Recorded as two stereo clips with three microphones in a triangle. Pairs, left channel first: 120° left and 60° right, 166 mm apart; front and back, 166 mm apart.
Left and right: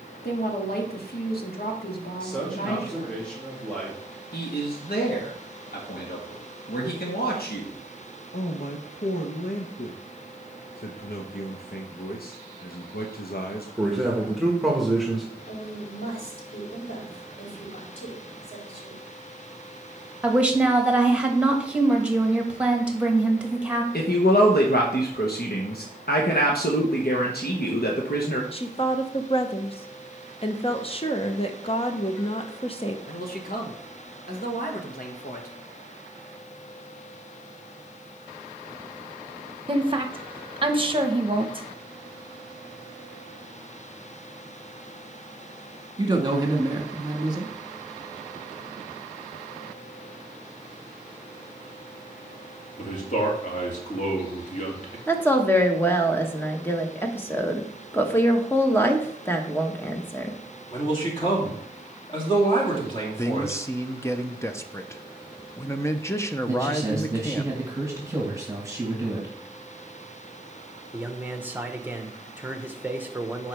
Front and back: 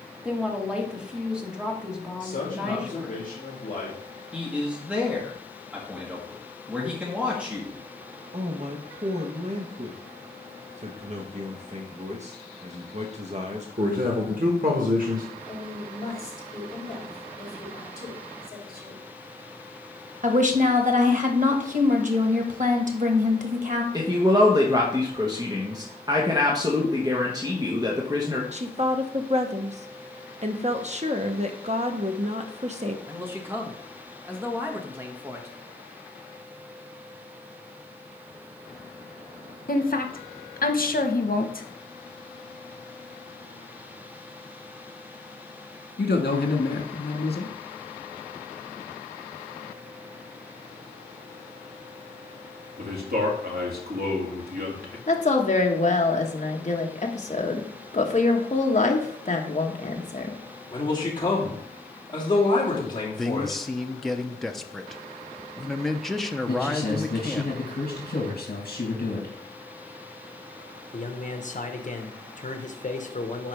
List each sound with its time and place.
0.2 s a woman speaking: 95° left, 1.6 m
2.2 s a man speaking: 35° left, 1.8 m
4.3 s a man speaking: 100° left, 1.5 m
8.3 s a man speaking: 140° left, 0.8 m
13.8 s a man speaking: 150° right, 1.3 m
15.5 s a woman speaking: 65° left, 5 m
20.2 s a woman speaking: 140° right, 1.4 m
23.9 s a woman speaking: 115° left, 1.0 m
28.5 s a woman speaking: 160° left, 0.9 m
33.1 s a man speaking: 105° left, 1.5 m
39.7 s a woman speaking: 5° right, 1.1 m
46.0 s a man speaking: 5° left, 1.5 m
52.8 s a man speaking: 160° left, 2.5 m
55.1 s a woman speaking: 45° left, 1.1 m
60.7 s a man speaking: 60° left, 3 m
63.2 s a man speaking: 90° left, 0.6 m
66.5 s a man speaking: 10° left, 1.6 m
70.9 s a man speaking: 15° left, 1.0 m